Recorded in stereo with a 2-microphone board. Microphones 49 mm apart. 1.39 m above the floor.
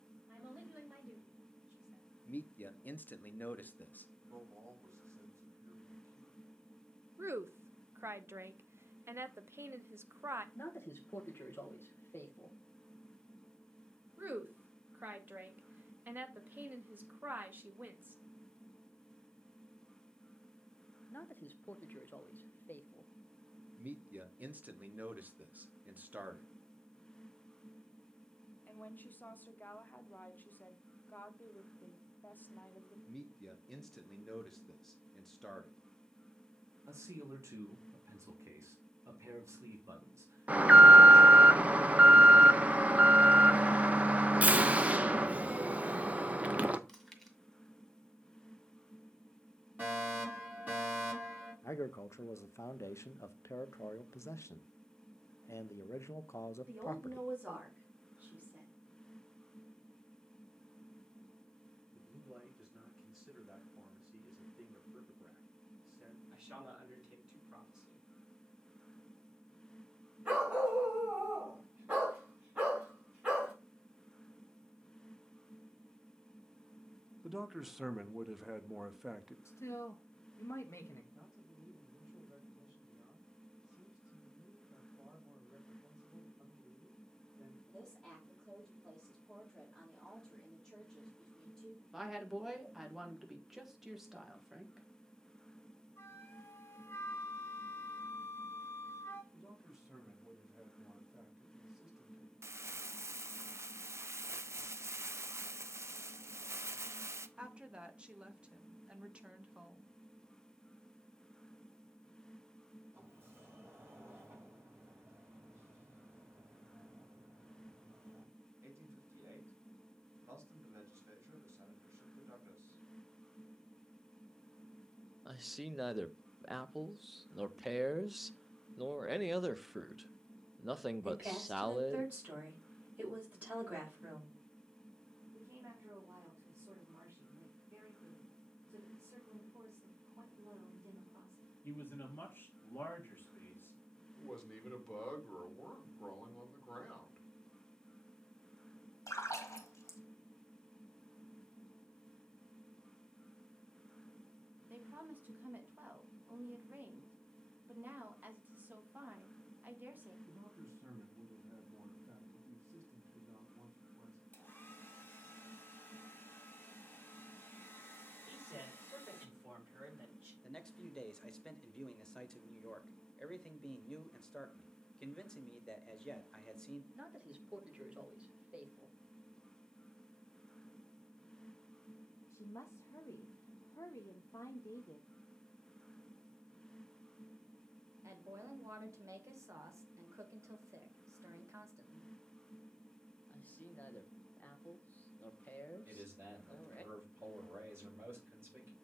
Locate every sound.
0.3 s a woman speaking: 30° right (ahead or behind), 5.5 m; by 2.0 s 15° right (ahead or behind), 4 m
2.2 s a man speaking: 35° left (ahead or behind), 0.6 m
4.2 s a man speaking: 70° right (ahead or behind), 3 m
7.2 s a woman speaking: 55° right (ahead or behind), 0.6 m
10.6 s a man speaking: 40° left (ahead or behind), 1.2 m
14.2 s a woman speaking: 40° right (ahead or behind), 1.3 m
21.1 s a man speaking: 40° left (ahead or behind), 0.6 m
23.8 s a man speaking: 30° right (ahead or behind), 0.9 m
28.7 s a woman speaking: 35° left (ahead or behind), 0.8 m
33.1 s a man speaking: 5° left (ahead or behind), 0.8 m
36.9 s a man speaking: 70° right (ahead or behind), 1.5 m
40.5 s an alarm: 30° right (ahead or behind), 0.6 m
46.9 s chewing: 5° left (ahead or behind), 1.7 m
49.8 s a fire alarm: 35° right (ahead or behind), 6 m
51.6 s a man speaking: 65° left (ahead or behind), 0.6 m
56.7 s a woman speaking: 30° right (ahead or behind), 3 m
61.9 s a man speaking: centre (ahead or behind), 1.3 m
66.3 s a man speaking: 15° right (ahead or behind), 5 m
70.2 s a dog barking: 25° right (ahead or behind), 4 m
77.2 s a man speaking: 5° right (ahead or behind), 0.8 m
79.5 s a man speaking: 65° left (ahead or behind), 0.9 m
81.1 s a man speaking: 20° right (ahead or behind), 4.5 m
87.7 s a woman speaking: 5° right (ahead or behind), 2.5 m
91.9 s a woman speaking: 5° right (ahead or behind), 1.7 m
96.0 s a flute: 55° left (ahead or behind), 1.6 m
99.3 s a man speaking: 10° right (ahead or behind), 3.5 m
102.4 s crumpling: 65° right (ahead or behind), 0.5 m
107.4 s a woman speaking: 20° right (ahead or behind), 1.1 m
112.9 s a sliding door: 50° right (ahead or behind), 4.5 m
118.6 s a man speaking: 60° right (ahead or behind), 4 m
125.2 s a man speaking: centre (ahead or behind), 0.5 m
131.0 s a woman speaking: 35° right (ahead or behind), 5.5 m
135.3 s a woman speaking: 70° right (ahead or behind), 2.5 m
141.6 s a man speaking: 40° left (ahead or behind), 1.5 m
144.2 s a man speaking: 10° left (ahead or behind), 2 m
149.1 s a splash: 85° left, 1.6 m
154.7 s a woman speaking: 35° right (ahead or behind), 1.4 m
160.3 s a man speaking: 75° right (ahead or behind), 2.0 m
164.3 s a hair dryer: 35° left (ahead or behind), 1.7 m
168.3 s a man speaking: 40° right (ahead or behind), 6 m
170.4 s a man speaking: 15° left (ahead or behind), 1.1 m
176.9 s a man speaking: 20° right (ahead or behind), 1.4 m
182.3 s a woman speaking: 80° left, 0.7 m
188.0 s a woman speaking: 70° right (ahead or behind), 1.8 m
193.3 s a man speaking: 30° left (ahead or behind), 1.3 m
195.8 s a man speaking: 50° right (ahead or behind), 6 m